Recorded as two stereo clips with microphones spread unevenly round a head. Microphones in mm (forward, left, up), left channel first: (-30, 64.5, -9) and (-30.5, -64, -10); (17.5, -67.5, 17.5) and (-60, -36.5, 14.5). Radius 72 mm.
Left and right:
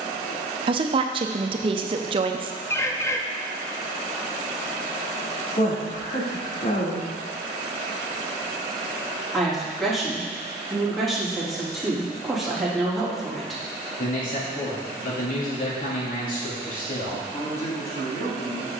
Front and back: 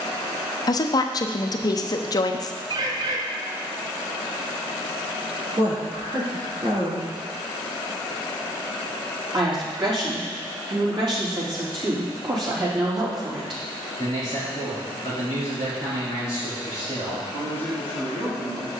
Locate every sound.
0.7 s a woman speaking: 45° right, 0.6 m
2.7 s a bird: 150° left, 0.6 m
5.6 s a woman speaking: 115° left, 3 m
9.3 s a woman speaking: straight behind, 4 m
14.0 s a man speaking: 105° left, 3.5 m
17.3 s a man speaking: 130° left, 3.5 m